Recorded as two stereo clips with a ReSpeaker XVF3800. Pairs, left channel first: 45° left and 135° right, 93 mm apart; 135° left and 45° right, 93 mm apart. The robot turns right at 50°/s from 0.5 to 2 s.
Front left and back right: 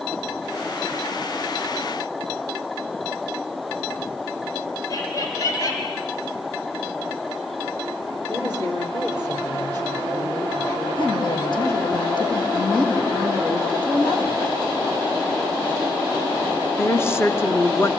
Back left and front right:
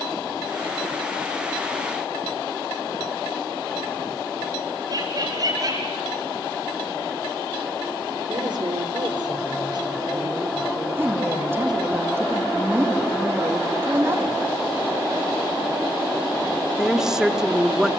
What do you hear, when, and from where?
4.9 s laughter: straight ahead, 6 m
8.3 s a woman speaking: 20° right, 4 m
11.0 s a woman speaking: 20° left, 6 m
16.8 s a woman speaking: 30° left, 1.7 m